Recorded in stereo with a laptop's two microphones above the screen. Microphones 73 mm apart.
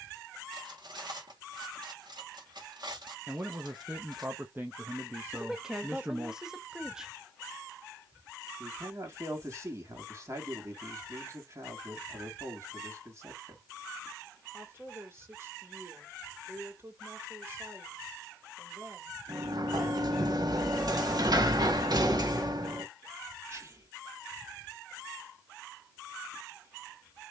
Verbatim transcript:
And when it was a fit and proper thing for him to do so, we can't go Mister Morse. This is a bridge. We cannot fail to see how decidedly these dreams of childhood are opposed to this conception. After their sixth year, they are told natural science, and then...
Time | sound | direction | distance
0.5 | cutlery clinking | 75° right (ahead or behind) | 1.6 m
3.3 | a man speaking | 25° right (ahead or behind) | 0.8 m
5.3 | a woman speaking | 10° right (ahead or behind) | 0.5 m
8.6 | a man speaking | 40° right (ahead or behind) | 2.5 m
14.5 | a woman speaking | 35° right (ahead or behind) | 2.5 m
19.3 | a sliding door | 60° right (ahead or behind) | 1.3 m
23.5 | whispering | 40° right (ahead or behind) | 2 m